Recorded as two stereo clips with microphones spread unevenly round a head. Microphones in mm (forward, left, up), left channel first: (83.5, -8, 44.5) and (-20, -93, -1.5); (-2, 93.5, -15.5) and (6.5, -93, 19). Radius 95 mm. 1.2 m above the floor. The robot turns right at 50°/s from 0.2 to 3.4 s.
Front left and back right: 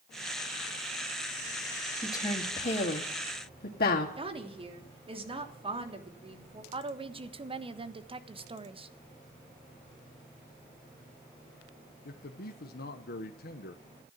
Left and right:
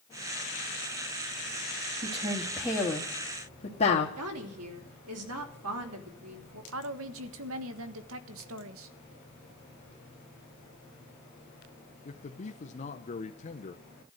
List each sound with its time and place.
2.0 s a woman speaking: 30° right, 2.5 m; by 4.1 s 40° left, 2.5 m
4.2 s a woman speaking: 95° right, 3 m
6.7 s a woman speaking: 105° right, 1.4 m
12.1 s a man speaking: 60° left, 0.9 m